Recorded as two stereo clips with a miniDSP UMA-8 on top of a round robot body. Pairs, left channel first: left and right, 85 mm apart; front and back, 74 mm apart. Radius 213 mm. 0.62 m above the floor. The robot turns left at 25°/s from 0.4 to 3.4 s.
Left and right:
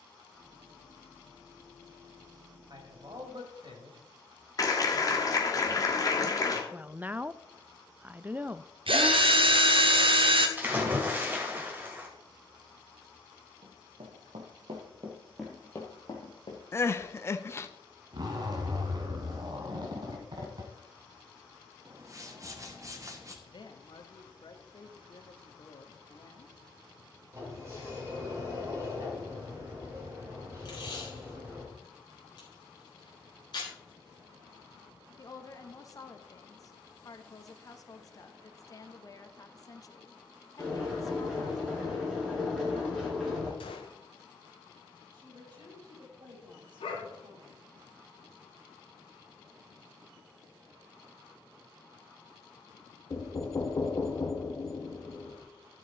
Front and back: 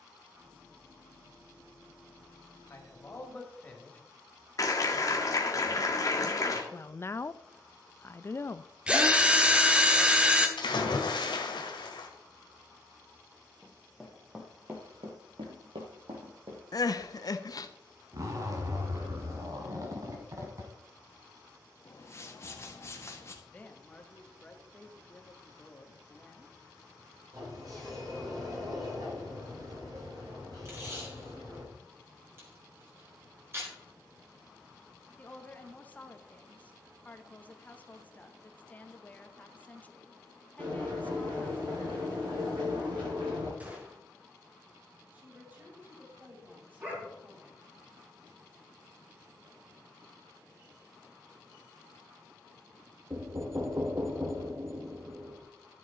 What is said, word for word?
Well, now, I don't know. Then Margie breathlessly stood at the door and... The older and more solid things, articles of household stuff that stand the wear of half a century, had been She returned to the playhouse for a toy.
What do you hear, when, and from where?
2.7 s a man speaking: 55° right, 2.5 m; by 4.0 s 70° right, 2.5 m
4.6 s a clap: 45° left, 2 m
6.7 s a woman speaking: 30° right, 0.7 m
8.9 s a drill: 105° right, 1.1 m
10.6 s a splash: 20° right, 1.4 m
13.6 s running footsteps: 90° right, 1.8 m; by 16.6 s 130° left, 1.7 m
16.7 s crying: 30° left, 0.8 m
18.1 s a zipper: 135° right, 1.3 m
21.9 s a whoosh: 45° right, 2.0 m
23.4 s a man speaking: 70° left, 1.5 m
27.3 s a sliding door: 145° right, 5 m
30.6 s tape being pulled: 120° left, 4.5 m
35.2 s a woman speaking: 60° left, 1.4 m
40.6 s boiling: 175° right, 6.5 m
43.6 s a gunshot: 105° left, 1.1 m
45.1 s a woman speaking: 120° right, 6 m
46.8 s a dog barking: 105° left, 1.9 m
53.1 s knocking: 130° left, 1.4 m